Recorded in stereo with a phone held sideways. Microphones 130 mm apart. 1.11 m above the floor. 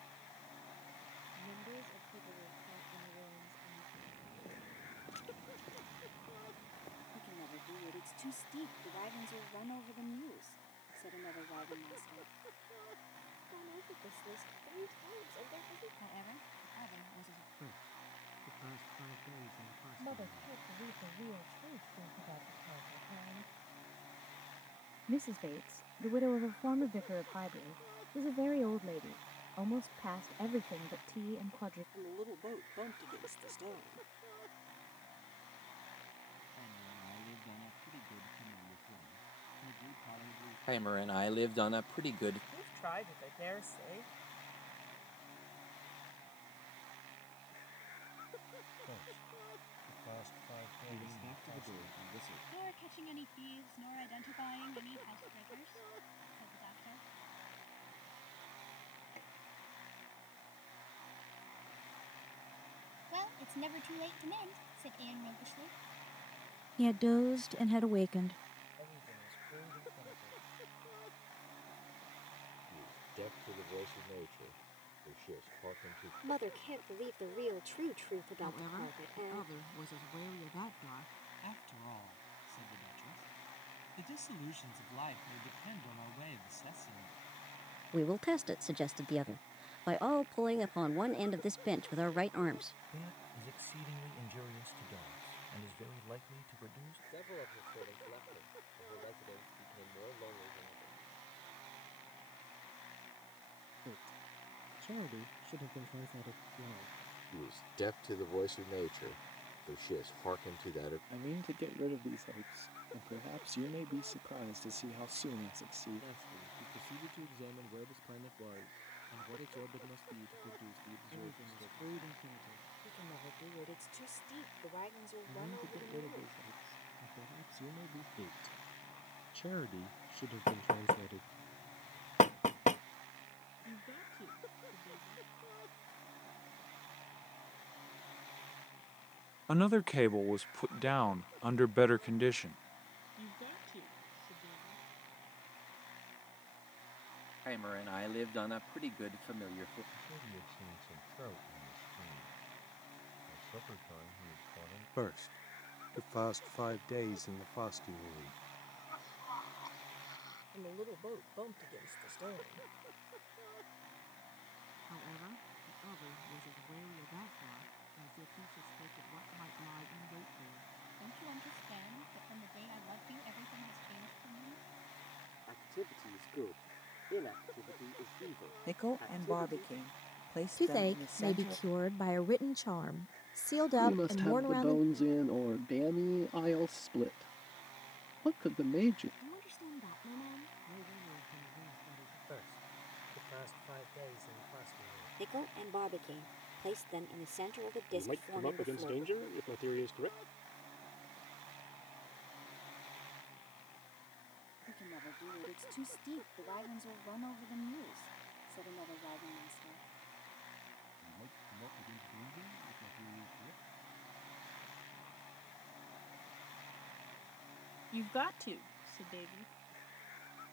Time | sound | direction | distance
1.4 | a woman speaking | 60° right (ahead or behind) | ?
3.9 | footsteps | 60° left (ahead or behind) | ?
7.1 | a woman speaking | 75° left (ahead or behind) | ?
13.5 | a woman speaking | 80° right | ?
16.0 | a woman speaking | 80° left | ?
17.6 | a man speaking | 25° right (ahead or behind) | ?
20.0 | a woman speaking | 70° right (ahead or behind) | ?
25.1 | a woman speaking | 20° right (ahead or behind) | ?
31.9 | a woman speaking | 60° right (ahead or behind) | ?
36.6 | a man speaking | 80° left | ?
40.7 | a man speaking | 45° left (ahead or behind) | ?
42.5 | a woman speaking | 20° left (ahead or behind) | ?
48.9 | a man speaking | 75° left (ahead or behind) | ?
50.9 | a man speaking | 85° right | ?
52.5 | a woman speaking | 85° left | ?
59.2 | a snare drum | 80° left | ?
63.1 | a woman speaking | 70° right (ahead or behind) | ?
66.8 | a woman speaking | 5° left (ahead or behind) | ?
68.8 | a man speaking | 50° right (ahead or behind) | ?
72.7 | a man speaking | 75° right (ahead or behind) | ?
76.2 | a woman speaking | 85° right | ?
78.4 | a woman speaking | 40° left (ahead or behind) | ?
81.4 | a man speaking | 70° left (ahead or behind) | ?
87.9 | a woman speaking | 5° right (ahead or behind) | ?
92.9 | a man speaking | 15° right (ahead or behind) | ?
97.1 | a man speaking | 65° left (ahead or behind) | ?
103.8 | a man speaking | 50° right (ahead or behind) | ?
107.3 | a man speaking | 40° left (ahead or behind) | ?
111.1 | a man speaking | 55° right (ahead or behind) | ?
116.0 | a man speaking | 50° right (ahead or behind) | ?
121.1 | a man speaking | 80° right | ?
122.8 | a woman speaking | 75° left (ahead or behind) | ?
125.3 | a man speaking | 70° right (ahead or behind) | ?
128.2 | a man speaking | 50° left (ahead or behind) | ?
130.5 | knocking | 80° left | ?
133.7 | a woman speaking | 50° left (ahead or behind) | ?
139.5 | a man speaking | centre (ahead or behind) | ?
143.2 | a woman speaking | 90° left | ?
147.4 | a man speaking | 10° left (ahead or behind) | ?
149.9 | a man speaking | 5° left (ahead or behind) | ?
155.0 | a man speaking | 30° left (ahead or behind) | ?
158.4 | a cough | 30° left (ahead or behind) | ?
160.5 | a woman speaking | 45° right (ahead or behind) | ?
164.9 | a woman speaking | 20° right (ahead or behind) | ?
171.0 | a woman speaking | 65° right (ahead or behind) | ?
175.5 | a man speaking | 35° left (ahead or behind) | ?
178.7 | a woman speaking | 20° left (ahead or behind) | ?
180.6 | a woman speaking | 30° left (ahead or behind) | ?
183.8 | a woman speaking | centre (ahead or behind) | ?
189.2 | a woman speaking | 70° left (ahead or behind) | ?
190.7 | a man speaking | 85° right | ?
192.3 | a man speaking | 25° right (ahead or behind) | ?
195.2 | a woman speaking | 65° right (ahead or behind) | ?
197.9 | a man speaking | 80° left | ?
204.7 | a woman speaking | 40° left (ahead or behind) | ?
211.0 | a man speaking | 70° right (ahead or behind) | ?
217.9 | a woman speaking | 20° left (ahead or behind) | ?